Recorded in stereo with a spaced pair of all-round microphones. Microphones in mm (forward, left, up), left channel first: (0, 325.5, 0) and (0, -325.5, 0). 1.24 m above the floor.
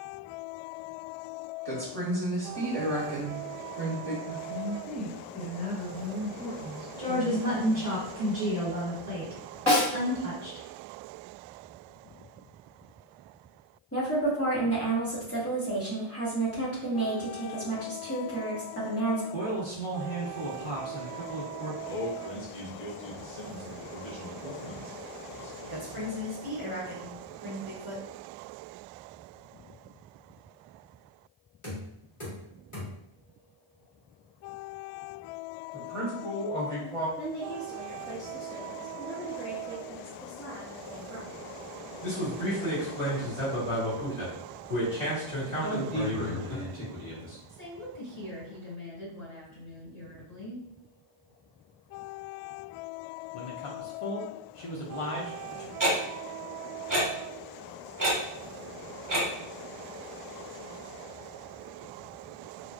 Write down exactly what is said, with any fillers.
Got springs in his feet, I reckon. Pretty big feet. Yeah, that's important. George's mutton chop congealed on the plate, untouched. Never before in the annals of civilization has an attempt been made to take as much as two-thirds of a man's... Boil a small handful of hops and a couple of pork... Oh, Kaminsky is guilty of the sins of additional corpulence. Got springs in his feet, I reckon. Bring Bigfoot. The principle of equality... When they used to replace the surface, another great thing was the slab that they brought. This was briefly explained to Zebba by Wahuta, who had chanced to encounter the party during the antiquity of this. Say, look here, he demanded one afternoon irritably. When the cup was full, she was obliged.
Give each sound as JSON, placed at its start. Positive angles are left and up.
{"t": 1.6, "sound": "a woman speaking", "side_deg": -50, "distance_m": 0.8}
{"t": 4.2, "sound": "a woman speaking", "side_deg": -15, "distance_m": 0.8}
{"t": 7.0, "sound": "a woman speaking", "side_deg": -60, "distance_m": 1.3}
{"t": 9.7, "sound": "a snare drum", "side_deg": 10, "distance_m": 1.8}
{"t": 13.9, "sound": "a woman speaking", "side_deg": 20, "distance_m": 1.2}
{"t": 19.3, "sound": "a man speaking", "side_deg": 20, "distance_m": 1.9}
{"t": 21.8, "sound": "a man speaking", "side_deg": 75, "distance_m": 1.2}
{"t": 25.7, "sound": "a woman speaking", "side_deg": -35, "distance_m": 1.1}
{"t": 31.6, "sound": "knocking", "side_deg": 50, "distance_m": 1.6}
{"t": 35.7, "sound": "a man speaking", "side_deg": -50, "distance_m": 1.1}
{"t": 37.2, "sound": "a woman speaking", "side_deg": 5, "distance_m": 0.6}
{"t": 42.0, "sound": "a man speaking", "side_deg": 50, "distance_m": 1.8}
{"t": 45.6, "sound": "a man speaking", "side_deg": 25, "distance_m": 1.4}
{"t": 47.5, "sound": "a woman speaking", "side_deg": 70, "distance_m": 1.7}
{"t": 53.3, "sound": "a man speaking", "side_deg": 55, "distance_m": 0.6}
{"t": 55.8, "sound": "ticking", "side_deg": -30, "distance_m": 0.9}